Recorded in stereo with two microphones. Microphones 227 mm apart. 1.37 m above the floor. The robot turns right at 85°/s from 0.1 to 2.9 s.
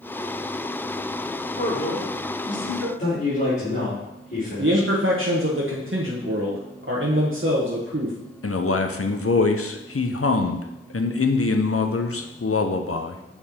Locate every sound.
1.6 s a man speaking: 135° left, 1.7 m; by 2.9 s 110° right, 1.7 m
3.0 s a man speaking: 60° left (ahead or behind), 3 m
4.6 s a man speaking: 60° right (ahead or behind), 0.9 m
8.4 s a man speaking: 70° left (ahead or behind), 0.6 m